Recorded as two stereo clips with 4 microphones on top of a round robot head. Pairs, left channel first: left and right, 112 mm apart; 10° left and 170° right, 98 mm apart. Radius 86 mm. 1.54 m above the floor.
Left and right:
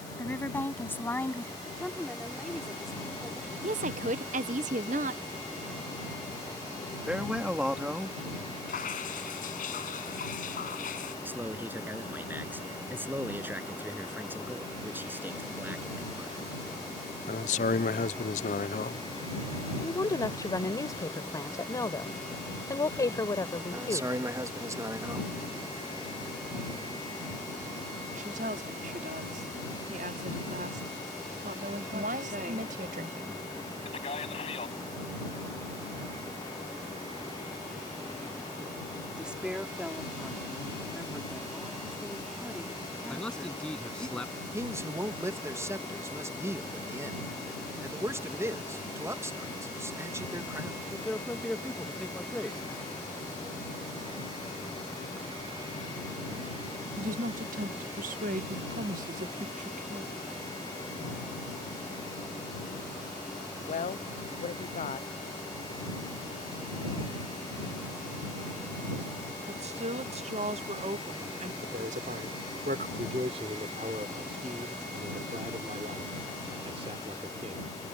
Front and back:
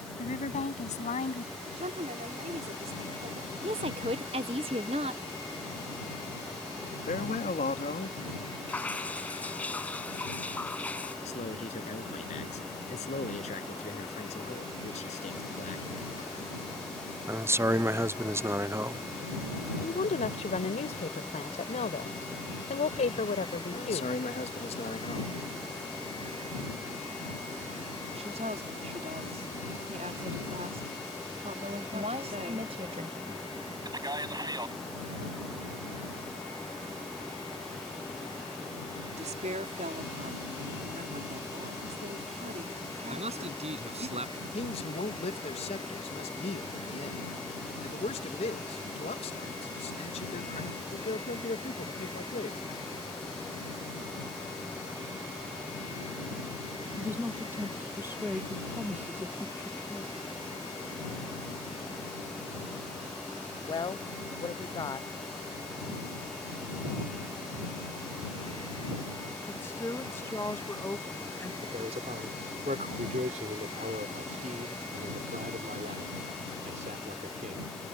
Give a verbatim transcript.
The riverbank is lined with complimentary ladies at this table. Yes, I could, as easy as not. Farewell, Alto. Slowly he took out his white axe, and slowly attracted three hundred francs of gold, which he staked to black. I'm sorry my husband is not at home. We want enough to run a newspaper plant at Millville, and we'll pay for whatever we do. Sorry my husband is not at home. She does. She does. Yeah, I think it does. Why is Mitya drinking? And the guy in the field. Despair fell upon him. They must indeed have slept. Kings who won't lift their scepters must kneel in the end. And the worst of it is, Flux starts to snatch at their crown. But there are plenty of people to take my place. It is not attempt to persuade with promises of future care. Well, what have we got? But still its jaws were open, and there was a time. Work rejoicing in the power of my steed and in the pride of my life. I sat like a king.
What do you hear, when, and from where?
0.2 s a woman speaking: 15° left
1.6 s a woman speaking: straight behind
3.6 s a woman speaking: 120° right
7.1 s a man speaking: 10° right
8.7 s dripping: 90° left
11.2 s a man speaking: 15° right
17.3 s a man speaking: 125° left
19.8 s a woman speaking: 30° left
23.7 s a man speaking: 25° right
28.1 s a woman speaking: 125° right
31.9 s a woman speaking: 120° right
33.9 s a man speaking: 140° left
39.2 s a woman speaking: 175° right
43.1 s a man speaking: 175° left
44.5 s a man speaking: 20° right
50.9 s a man speaking: 5° left
57.0 s a woman speaking: 90° right
63.7 s a woman speaking: 65° left
69.5 s a woman speaking: 60° right
71.6 s a man speaking: 125° right
73.0 s a man speaking: 140° right